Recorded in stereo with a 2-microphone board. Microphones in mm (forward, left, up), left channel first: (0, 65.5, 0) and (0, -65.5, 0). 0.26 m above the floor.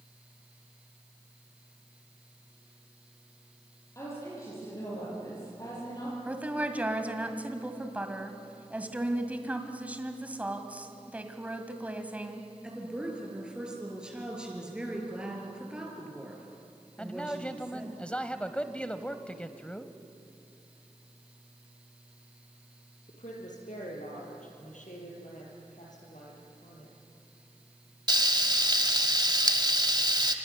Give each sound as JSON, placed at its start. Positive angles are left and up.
{"t": 4.0, "sound": "a woman speaking", "side_deg": 25, "distance_m": 10.0}
{"t": 6.2, "sound": "a woman speaking", "side_deg": -10, "distance_m": 1.9}
{"t": 12.6, "sound": "a woman speaking", "side_deg": -5, "distance_m": 5.0}
{"t": 17.0, "sound": "a man speaking", "side_deg": 10, "distance_m": 1.1}
{"t": 23.1, "sound": "a woman speaking", "side_deg": 70, "distance_m": 6.0}
{"t": 28.1, "sound": "frying", "side_deg": -35, "distance_m": 1.3}